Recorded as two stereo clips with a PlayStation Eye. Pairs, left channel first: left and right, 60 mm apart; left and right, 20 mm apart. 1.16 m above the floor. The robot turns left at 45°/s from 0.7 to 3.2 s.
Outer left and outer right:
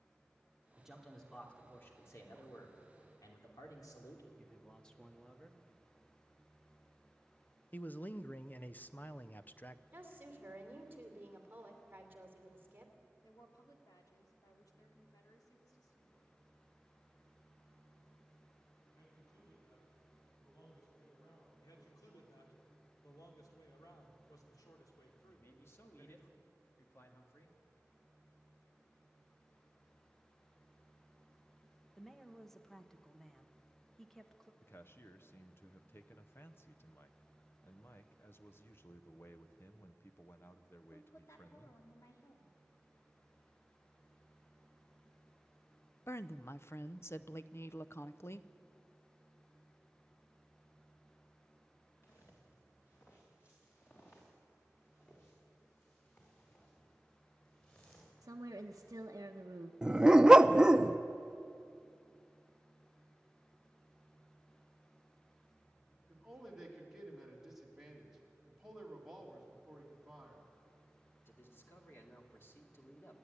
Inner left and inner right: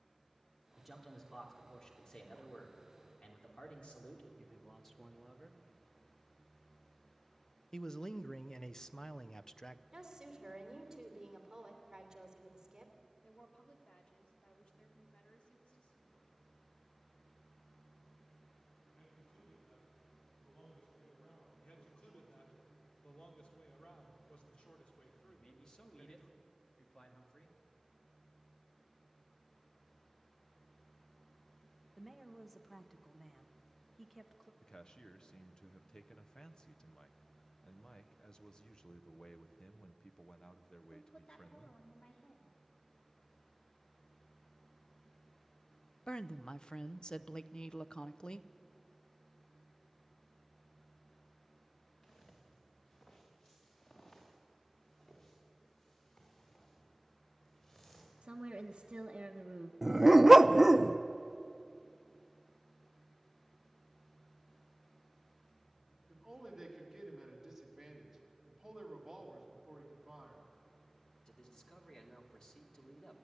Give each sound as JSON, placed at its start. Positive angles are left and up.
{"t": 0.8, "sound": "a man speaking", "azimuth_deg": -170, "distance_m": 3.5}
{"t": 4.4, "sound": "a man speaking", "side_deg": 10, "distance_m": 1.8}
{"t": 7.7, "sound": "a man speaking", "side_deg": 30, "distance_m": 0.6}
{"t": 9.9, "sound": "a woman speaking", "side_deg": -30, "distance_m": 3.0}
{"t": 13.2, "sound": "a woman speaking", "side_deg": 85, "distance_m": 2.5}
{"t": 18.9, "sound": "a man speaking", "side_deg": 80, "distance_m": 7.5}
{"t": 21.6, "sound": "a man speaking", "side_deg": 80, "distance_m": 3.0}
{"t": 25.3, "sound": "a man speaking", "side_deg": 45, "distance_m": 2.0}
{"t": 32.0, "sound": "a woman speaking", "side_deg": 5, "distance_m": 1.3}
{"t": 34.6, "sound": "a man speaking", "side_deg": 40, "distance_m": 0.8}
{"t": 40.9, "sound": "a woman speaking", "side_deg": 65, "distance_m": 2.5}
{"t": 46.1, "sound": "a woman speaking", "side_deg": 45, "distance_m": 0.6}
{"t": 52.0, "sound": "footsteps", "side_deg": 50, "distance_m": 4.5}
{"t": 58.2, "sound": "a woman speaking", "side_deg": -65, "distance_m": 0.9}
{"t": 59.8, "sound": "a dog barking", "side_deg": -15, "distance_m": 0.5}
{"t": 66.1, "sound": "a man speaking", "side_deg": -5, "distance_m": 3.5}
{"t": 71.2, "sound": "a man speaking", "side_deg": 40, "distance_m": 2.0}